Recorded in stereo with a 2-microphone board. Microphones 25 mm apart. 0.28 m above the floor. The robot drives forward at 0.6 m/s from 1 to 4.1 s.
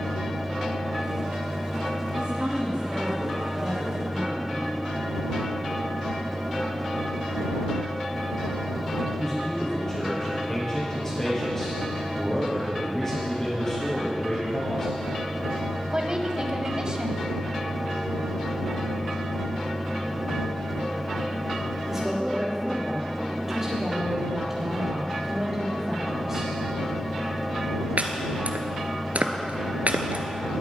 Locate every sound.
2.1 s a woman speaking: 30° right (ahead or behind), 5 m; by 4.5 s 25° right (ahead or behind), 6 m
9.1 s a man speaking: 15° left (ahead or behind), 4 m
15.9 s a woman speaking: 35° right (ahead or behind), 1.6 m
21.9 s a woman speaking: 10° right (ahead or behind), 6.5 m
28.0 s chopping: 85° right, 1.2 m